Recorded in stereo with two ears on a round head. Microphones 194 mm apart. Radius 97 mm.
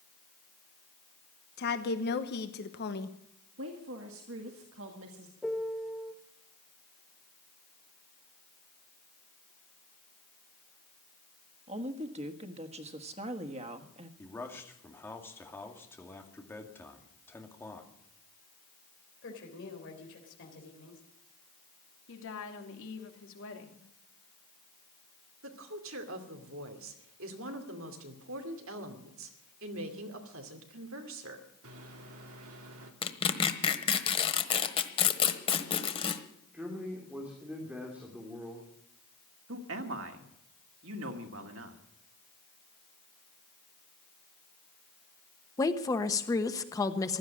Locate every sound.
1.6 s a woman speaking: 50° left (ahead or behind), 1.0 m
3.6 s a woman speaking: 70° right (ahead or behind), 1.9 m
5.4 s a piano: centre (ahead or behind), 0.9 m
11.7 s a woman speaking: 30° right (ahead or behind), 1.4 m
14.2 s a man speaking: 10° left (ahead or behind), 2.5 m
19.2 s a woman speaking: 60° left (ahead or behind), 4 m
22.1 s a woman speaking: 65° left (ahead or behind), 3 m
25.4 s a woman speaking: 70° right (ahead or behind), 2.5 m
31.6 s a microwave: 80° right, 2 m
33.0 s tearing paper: 25° left (ahead or behind), 1.2 m
36.5 s a man speaking: 5° right (ahead or behind), 3 m
39.5 s a man speaking: 65° right (ahead or behind), 2 m
45.6 s a woman speaking: 15° left (ahead or behind), 1.1 m